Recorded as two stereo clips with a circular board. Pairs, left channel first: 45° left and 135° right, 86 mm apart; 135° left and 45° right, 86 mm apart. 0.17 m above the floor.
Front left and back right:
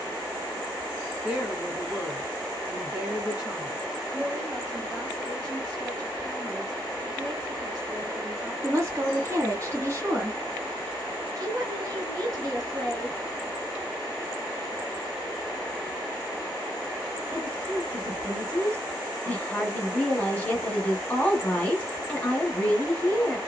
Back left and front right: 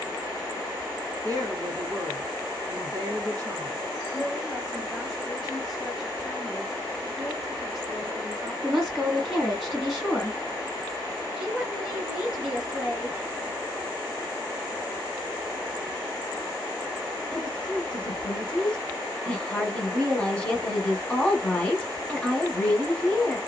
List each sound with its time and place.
1.2 s a woman speaking: 65° right, 1.5 m
4.1 s a woman speaking: 135° right, 2 m
8.6 s a woman speaking: 140° right, 1.8 m
11.4 s a woman speaking: 130° right, 2 m
17.3 s a woman speaking: 85° left, 1.2 m